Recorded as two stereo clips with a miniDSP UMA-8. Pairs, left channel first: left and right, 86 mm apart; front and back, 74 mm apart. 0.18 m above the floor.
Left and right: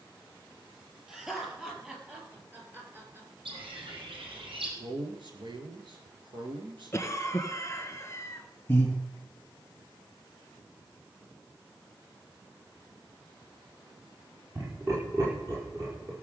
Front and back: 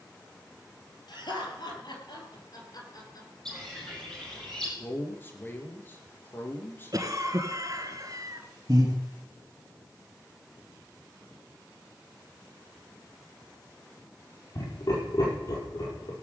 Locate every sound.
1.1 s laughter: 5° right, 5.5 m; by 3.3 s 30° right, 3.5 m
3.5 s a bird: 85° right, 4.5 m
4.8 s a man speaking: 65° right, 2.5 m
6.9 s a cough: 150° left, 2.5 m
8.7 s breathing: 155° left, 3 m
14.6 s laughter: 35° right, 6 m